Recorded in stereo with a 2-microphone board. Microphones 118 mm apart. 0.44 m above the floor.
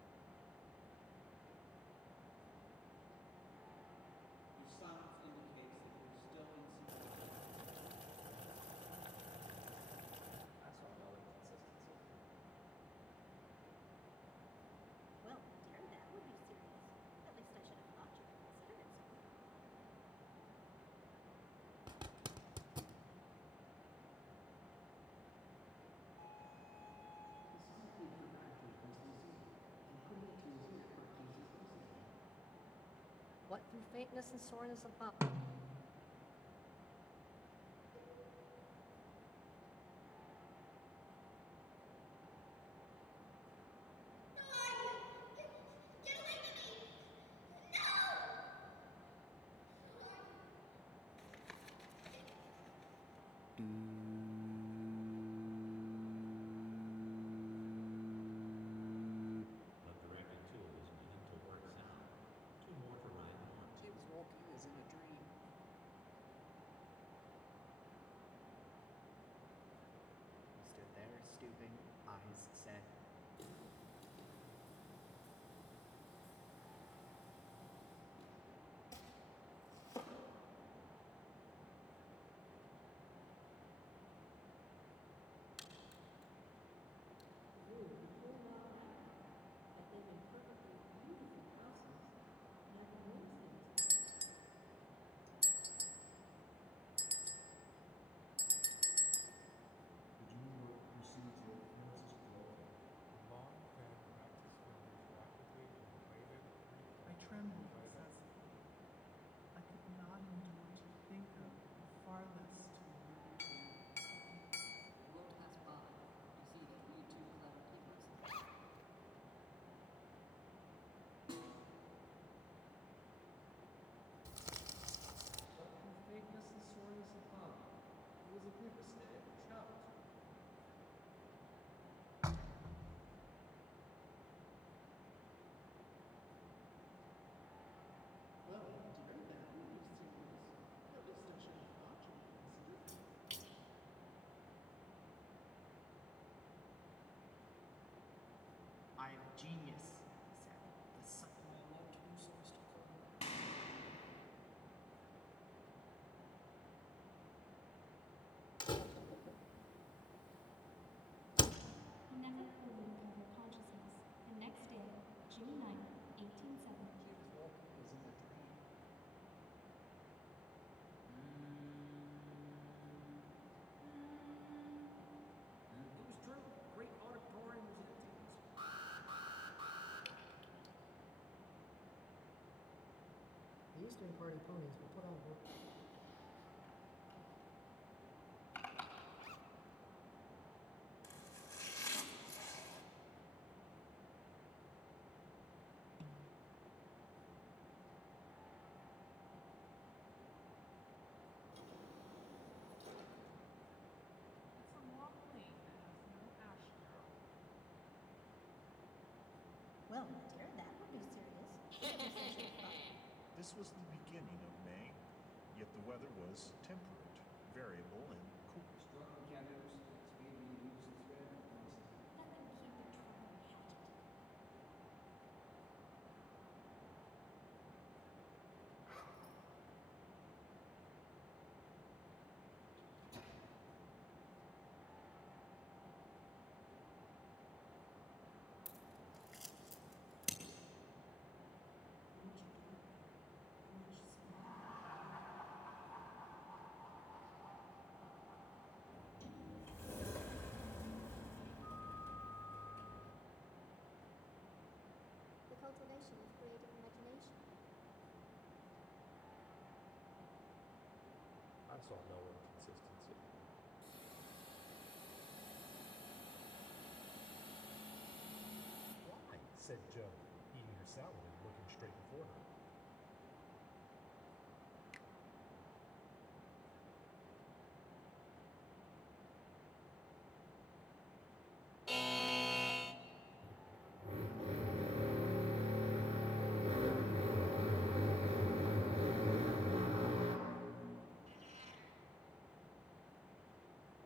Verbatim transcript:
Your silence indicates that you're still insecure. I saw another consistency. Well, dear, that would be serious. At least I should have thought you could consider it so. What through faintness and soreness of body? Stooping, eyes set. Trembled excessively. I could not endure to think of, far less to remember. The world has by. You see that we two clever people. But through faintness and soreness of body, it was a good mistake, shout. Well, dear, that would be serious. At least I should have thought you would consider it. I am a genius, he said. The something I love to do so is to call. He never fully recovered consciousness. The next day, June ninth, eighteen seventy. He was walking as in a dream. It was true. Great auditorium was in attendance. The Eastern Party ponies were put on work. Well, dear, that would be serious. This was the beginning of May, yet the weather was temperate, variable, and cool. Strong candles, speed use the thread. Let them keep their trouble hatchet. Cultivation of creative imagination. I saw no inconsistency. Why? Said Jo, eating her salad and looking straight before her.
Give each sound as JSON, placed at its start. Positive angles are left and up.
{"t": 4.6, "sound": "a woman speaking", "side_deg": 50, "distance_m": 6.5}
{"t": 6.9, "sound": "boiling", "side_deg": -65, "distance_m": 1.4}
{"t": 10.6, "sound": "a man speaking", "side_deg": -30, "distance_m": 8.5}
{"t": 15.2, "sound": "a woman speaking", "side_deg": -15, "distance_m": 1.5}
{"t": 21.9, "sound": "a zipper", "side_deg": -40, "distance_m": 0.6}
{"t": 26.2, "sound": "a violin", "side_deg": 85, "distance_m": 5.0}
{"t": 27.5, "sound": "a man speaking", "side_deg": 50, "distance_m": 4.5}
{"t": 33.5, "sound": "a man speaking", "side_deg": 10, "distance_m": 0.8}
{"t": 35.2, "sound": "a snare drum", "side_deg": -25, "distance_m": 0.6}
{"t": 37.9, "sound": "a cowbell", "side_deg": -5, "distance_m": 4.0}
{"t": 44.4, "sound": "a shout", "side_deg": 80, "distance_m": 5.5}
{"t": 51.2, "sound": "tapping", "side_deg": 5, "distance_m": 2.0}
{"t": 53.6, "sound": "singing", "side_deg": -15, "distance_m": 0.7}
{"t": 59.8, "sound": "a man speaking", "side_deg": -65, "distance_m": 5.5}
{"t": 63.8, "sound": "a woman speaking", "side_deg": 30, "distance_m": 1.0}
{"t": 70.6, "sound": "a man speaking", "side_deg": -10, "distance_m": 1.5}
{"t": 73.4, "sound": "a running tap", "side_deg": 60, "distance_m": 9.0}
{"t": 78.9, "sound": "chopping", "side_deg": 30, "distance_m": 4.0}
{"t": 85.6, "sound": "a crack", "side_deg": 0, "distance_m": 3.5}
{"t": 87.5, "sound": "a woman speaking", "side_deg": -65, "distance_m": 5.0}
{"t": 93.8, "sound": "a bell", "side_deg": -60, "distance_m": 0.7}
{"t": 100.2, "sound": "a man speaking", "side_deg": 80, "distance_m": 4.5}
{"t": 103.1, "sound": "a man speaking", "side_deg": 15, "distance_m": 1.2}
{"t": 107.1, "sound": "a woman speaking", "side_deg": -15, "distance_m": 2.5}
{"t": 113.4, "sound": "a clink", "side_deg": 20, "distance_m": 0.6}
{"t": 115.1, "sound": "a man speaking", "side_deg": -45, "distance_m": 4.5}
{"t": 118.2, "sound": "a zipper", "side_deg": 70, "distance_m": 1.4}
{"t": 121.3, "sound": "a snare drum", "side_deg": -45, "distance_m": 3.5}
{"t": 124.2, "sound": "crumpling", "side_deg": -30, "distance_m": 0.9}
{"t": 125.6, "sound": "a man speaking", "side_deg": 5, "distance_m": 5.5}
{"t": 132.2, "sound": "knocking", "side_deg": -35, "distance_m": 1.0}
{"t": 138.4, "sound": "a woman speaking", "side_deg": -50, "distance_m": 6.5}
{"t": 142.9, "sound": "a splash", "side_deg": -75, "distance_m": 1.1}
{"t": 149.0, "sound": "a man speaking", "side_deg": 5, "distance_m": 3.0}
{"t": 151.4, "sound": "a man speaking", "side_deg": 55, "distance_m": 3.0}
{"t": 153.2, "sound": "an explosion", "side_deg": 70, "distance_m": 2.0}
{"t": 158.6, "sound": "a door slam", "side_deg": 40, "distance_m": 0.6}
{"t": 162.1, "sound": "a woman speaking", "side_deg": -75, "distance_m": 3.0}
{"t": 167.0, "sound": "a woman speaking", "side_deg": 35, "distance_m": 1.6}
{"t": 171.1, "sound": "singing", "side_deg": 5, "distance_m": 3.0}
{"t": 176.0, "sound": "a man speaking", "side_deg": -20, "distance_m": 4.0}
{"t": 178.6, "sound": "an alarm", "side_deg": -50, "distance_m": 3.5}
{"t": 180.1, "sound": "dripping", "side_deg": 80, "distance_m": 1.8}
{"t": 183.7, "sound": "a man speaking", "side_deg": 45, "distance_m": 1.6}
{"t": 185.4, "sound": "typing on a keyboard", "side_deg": 20, "distance_m": 3.0}
{"t": 189.1, "sound": "a zipper", "side_deg": 75, "distance_m": 1.0}
{"t": 191.0, "sound": "chopping", "side_deg": 30, "distance_m": 2.0}
{"t": 196.0, "sound": "a snare drum", "side_deg": -75, "distance_m": 1.5}
{"t": 201.5, "sound": "a drawer", "side_deg": -70, "distance_m": 6.0}
{"t": 204.6, "sound": "a woman speaking", "side_deg": 10, "distance_m": 3.5}
{"t": 209.9, "sound": "a woman speaking", "side_deg": 35, "distance_m": 2.5}
{"t": 211.7, "sound": "laughter", "side_deg": -55, "distance_m": 1.8}
{"t": 213.3, "sound": "a man speaking", "side_deg": 0, "distance_m": 1.4}
{"t": 218.7, "sound": "a man speaking", "side_deg": -5, "distance_m": 9.5}
{"t": 222.1, "sound": "a woman speaking", "side_deg": 70, "distance_m": 3.5}
{"t": 228.9, "sound": "a zipper", "side_deg": 5, "distance_m": 4.0}
{"t": 232.8, "sound": "a microwave", "side_deg": -35, "distance_m": 9.0}
{"t": 238.7, "sound": "scissors", "side_deg": 0, "distance_m": 3.0}
{"t": 242.1, "sound": "a woman speaking", "side_deg": 50, "distance_m": 4.0}
{"t": 244.2, "sound": "laughter", "side_deg": 15, "distance_m": 3.5}
{"t": 248.9, "sound": "a sliding door", "side_deg": 25, "distance_m": 2.0}
{"t": 255.5, "sound": "a woman speaking", "side_deg": -30, "distance_m": 1.3}
{"t": 261.7, "sound": "a man speaking", "side_deg": 40, "distance_m": 1.1}
{"t": 263.8, "sound": "a hiss", "side_deg": 45, "distance_m": 4.0}
{"t": 269.1, "sound": "a man speaking", "side_deg": 25, "distance_m": 1.0}
{"t": 274.9, "sound": "a finger snap", "side_deg": 5, "distance_m": 0.6}
{"t": 281.9, "sound": "a buzzer", "side_deg": 0, "distance_m": 1.0}
{"t": 283.4, "sound": "a drill", "side_deg": -70, "distance_m": 4.5}
{"t": 291.3, "sound": "a cat meowing", "side_deg": -80, "distance_m": 2.5}